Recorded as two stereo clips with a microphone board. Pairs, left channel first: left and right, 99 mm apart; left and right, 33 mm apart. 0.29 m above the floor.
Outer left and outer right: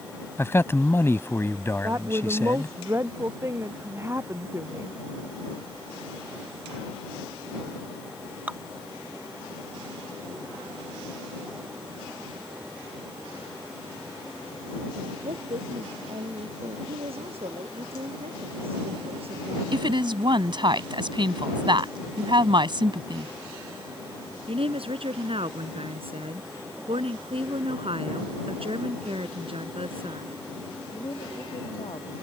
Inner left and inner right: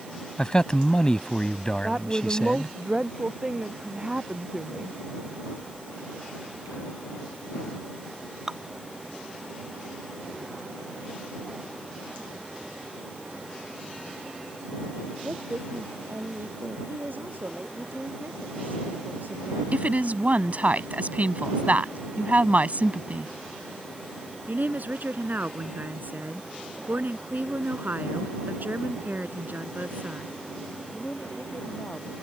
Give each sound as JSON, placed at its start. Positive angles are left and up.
{"t": 0.4, "sound": "a man speaking", "side_deg": 25}
{"t": 1.8, "sound": "a woman speaking", "side_deg": -25}
{"t": 8.5, "sound": "dripping", "side_deg": -15}
{"t": 15.2, "sound": "a woman speaking", "side_deg": -75}
{"t": 16.9, "sound": "a woman speaking", "side_deg": -75}
{"t": 19.7, "sound": "a woman speaking", "side_deg": -55}
{"t": 24.5, "sound": "a woman speaking", "side_deg": -70}
{"t": 30.9, "sound": "a woman speaking", "side_deg": 60}